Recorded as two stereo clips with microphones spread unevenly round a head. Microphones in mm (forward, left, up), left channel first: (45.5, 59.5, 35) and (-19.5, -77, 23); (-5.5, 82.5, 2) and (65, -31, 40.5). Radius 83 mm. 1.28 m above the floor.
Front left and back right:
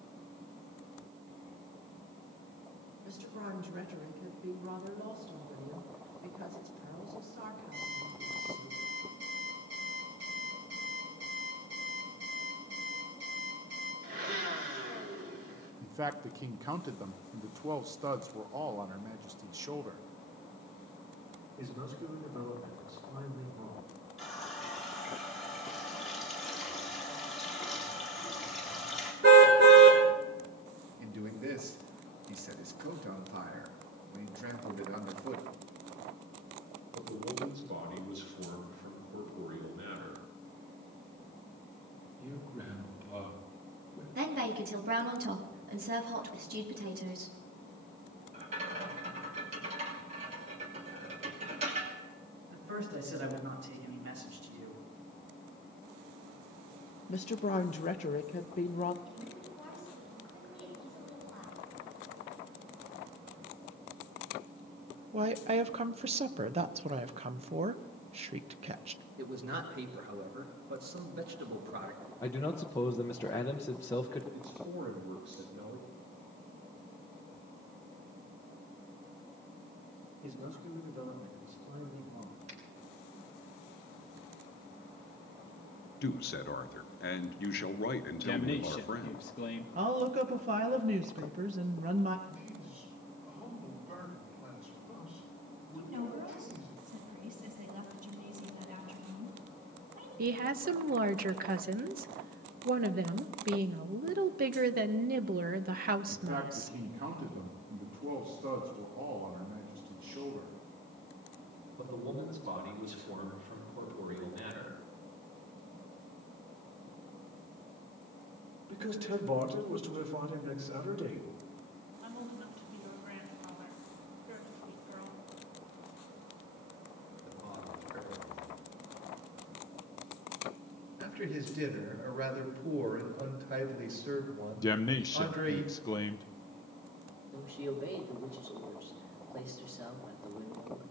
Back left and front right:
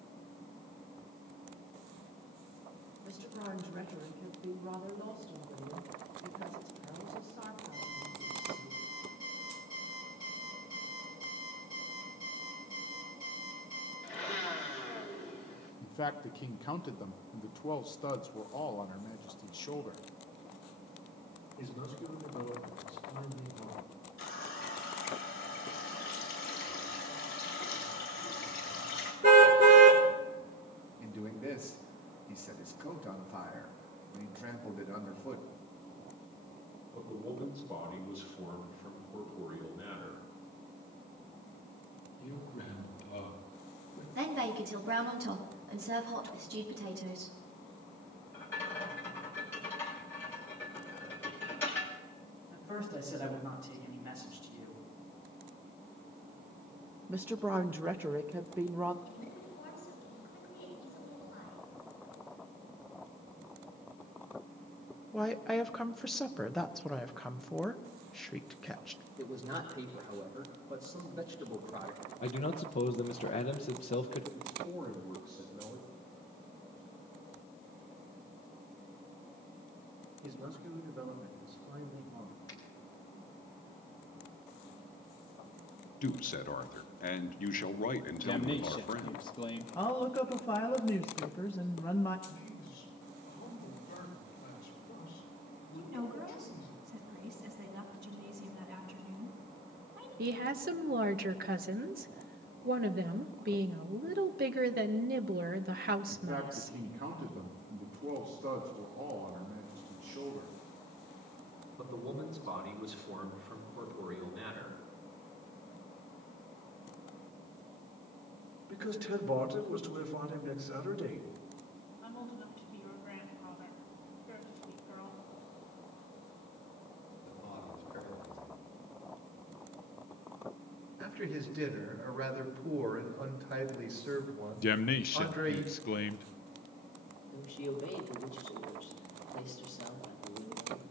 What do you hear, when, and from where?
3.0 s a woman speaking: 95° right, 4 m
7.7 s an alarm clock: 130° right, 9.5 m
14.0 s a blender: 150° right, 3.5 m
15.8 s a man speaking: straight behind, 0.7 m
21.6 s a man speaking: 175° left, 3.5 m
24.2 s a running tap: 155° left, 4 m
29.2 s a car horn: 100° right, 5.5 m
31.0 s a man speaking: 140° right, 2 m
37.0 s a man speaking: 140° right, 6 m
42.2 s a man speaking: 170° left, 8 m
44.1 s a woman speaking: 90° right, 2 m
48.3 s a rattle: 165° right, 2.5 m
52.5 s a man speaking: 135° right, 7 m
57.1 s a woman speaking: 25° left, 0.7 m
59.0 s a woman speaking: 160° left, 8 m
65.1 s a woman speaking: 160° right, 0.7 m
69.2 s a man speaking: 135° right, 1.7 m
72.2 s a man speaking: 140° left, 0.8 m
74.3 s a man speaking: 125° right, 2 m
80.2 s a man speaking: 70° right, 5 m
82.5 s a finger snap: 165° right, 2.5 m
86.0 s a man speaking: 95° left, 0.9 m
88.2 s a man speaking: 90° left, 0.8 m
89.8 s a woman speaking: 160° right, 0.9 m
92.3 s a man speaking: 160° left, 5 m
95.7 s a woman speaking: 80° right, 8.5 m
100.2 s a woman speaking: 95° right, 1.0 m
106.1 s a man speaking: 90° right, 2 m
111.8 s a man speaking: 80° right, 10 m
118.7 s a man speaking: 65° right, 3 m
122.0 s a woman speaking: 165° right, 4 m
127.2 s a man speaking: 170° left, 4 m
131.0 s a man speaking: 85° right, 4 m
134.6 s a man speaking: 135° left, 0.6 m
137.3 s a man speaking: 170° left, 2.5 m